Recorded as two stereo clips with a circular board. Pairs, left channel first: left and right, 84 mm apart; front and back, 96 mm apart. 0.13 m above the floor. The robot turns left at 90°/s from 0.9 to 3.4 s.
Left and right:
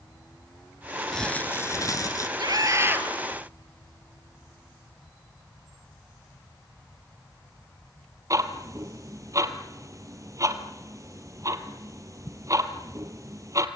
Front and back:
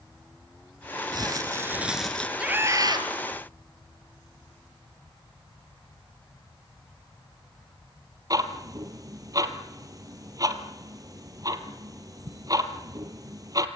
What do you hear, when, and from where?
1.1 s crumpling: straight behind, 1.3 m; by 2.3 s 70° left, 1.3 m
2.4 s a scream: 100° right, 3 m; by 3.1 s 160° right, 3 m
8.3 s ticking: 135° right, 1.6 m